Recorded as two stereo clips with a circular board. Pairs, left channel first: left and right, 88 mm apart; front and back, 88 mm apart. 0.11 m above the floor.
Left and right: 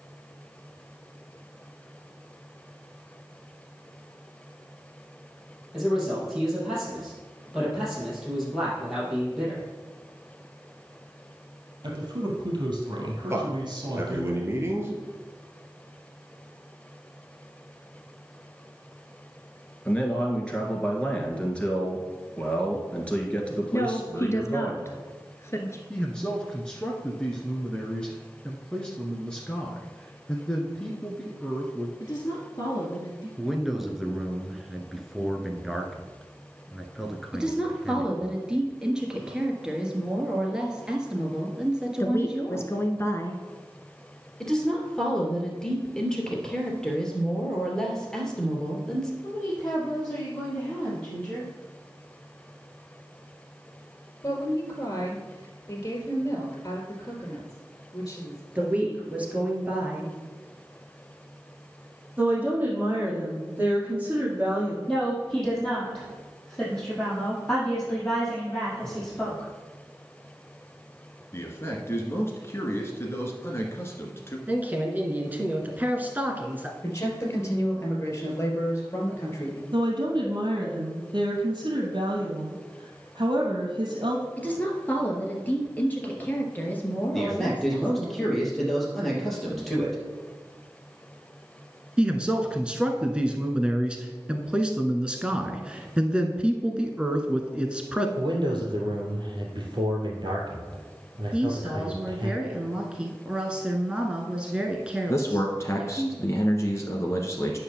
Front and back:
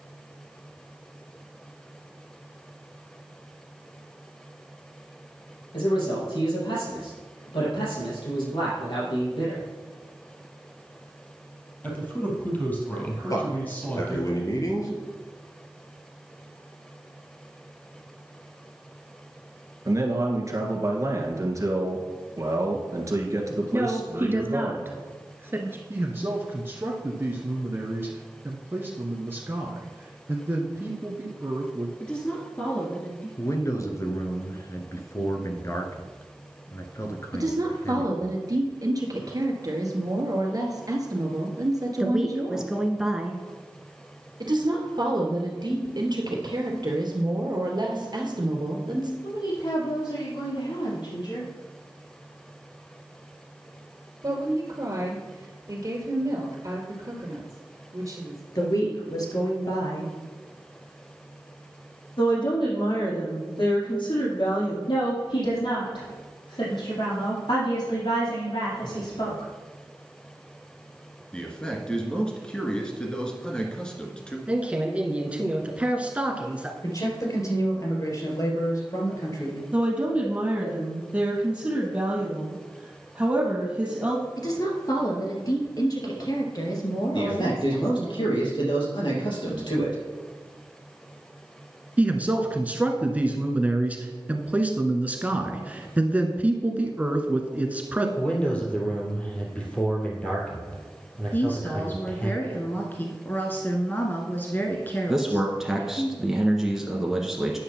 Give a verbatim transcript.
As a result, he is a pessimist, but a pessimist who is black without being bitter. At the foot of Pluto's throne, Hercules saw at their winning meetings. And then on we travel by land until, well, until you get to the place no, where he does not. Finish. He himself constructed these luminaries and placed them in the sky. And then peopled the earth with... It does not follow that... The windows of the room had before been darkened, and I felt a kind of... It does not follow that a deep, intricate character is more or less estimable than such a... The week was going by. It does not follow that a deep, intricate character is more or less estimable than... How many tableaus are you going to have, Ginger? But when he cried, they gave him milk out of the coconuts, which is... The week was going by. Though I don't admire them, they are considered valuable. No, he does not, said Mister Brownlow, obviously rising in wrath as he spoke. The effect is most curious to those unaccustomed to... Then came an Indian to me with a pair of stockings. Reject the continual emigration of laborers from the country. Though I don't admire them, they are considered valuable. However, his elf... It does not follow that a deep, intricate character is more The effect is most curious to those unaccustomed to it. He himself constructed these luminaries and placed them in the sky, and then peopled the earth with its presence. The windows of the room had before been darkened. These dolls were very unlucky, or else their mama was very careless. This work taxed the energies of the legislature.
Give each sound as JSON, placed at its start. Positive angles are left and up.
{"t": 5.7, "sound": "a man speaking", "azimuth_deg": -5, "distance_m": 5.0}
{"t": 11.8, "sound": "a man speaking", "azimuth_deg": -70, "distance_m": 3.0}
{"t": 13.3, "sound": "a man speaking", "azimuth_deg": -40, "distance_m": 2.5}
{"t": 19.9, "sound": "a man speaking", "azimuth_deg": 160, "distance_m": 1.7}
{"t": 23.7, "sound": "a woman speaking", "azimuth_deg": 130, "distance_m": 1.4}
{"t": 25.9, "sound": "a man speaking", "azimuth_deg": 155, "distance_m": 1.2}
{"t": 32.0, "sound": "a woman speaking", "azimuth_deg": 65, "distance_m": 1.8}
{"t": 33.4, "sound": "a man speaking", "azimuth_deg": -5, "distance_m": 1.2}
{"t": 37.3, "sound": "a woman speaking", "azimuth_deg": -170, "distance_m": 1.9}
{"t": 42.0, "sound": "a woman speaking", "azimuth_deg": 100, "distance_m": 1.2}
{"t": 44.4, "sound": "a woman speaking", "azimuth_deg": 170, "distance_m": 2.0}
{"t": 49.2, "sound": "a woman speaking", "azimuth_deg": 15, "distance_m": 3.5}
{"t": 54.2, "sound": "a woman speaking", "azimuth_deg": 140, "distance_m": 2.0}
{"t": 58.5, "sound": "a woman speaking", "azimuth_deg": -20, "distance_m": 2.5}
{"t": 62.2, "sound": "a woman speaking", "azimuth_deg": -20, "distance_m": 4.0}
{"t": 64.9, "sound": "a woman speaking", "azimuth_deg": 10, "distance_m": 5.0}
{"t": 71.3, "sound": "a man speaking", "azimuth_deg": 70, "distance_m": 1.7}
{"t": 74.5, "sound": "a man speaking", "azimuth_deg": -125, "distance_m": 1.4}
{"t": 76.8, "sound": "a man speaking", "azimuth_deg": 40, "distance_m": 2.5}
{"t": 79.7, "sound": "a woman speaking", "azimuth_deg": -105, "distance_m": 3.0}
{"t": 84.4, "sound": "a woman speaking", "azimuth_deg": 25, "distance_m": 2.0}
{"t": 87.1, "sound": "a man speaking", "azimuth_deg": 5, "distance_m": 3.5}
{"t": 92.0, "sound": "a man speaking", "azimuth_deg": -145, "distance_m": 1.1}
{"t": 98.2, "sound": "a man speaking", "azimuth_deg": -75, "distance_m": 2.5}
{"t": 101.3, "sound": "a woman speaking", "azimuth_deg": -25, "distance_m": 1.1}
{"t": 105.1, "sound": "a man speaking", "azimuth_deg": 100, "distance_m": 1.3}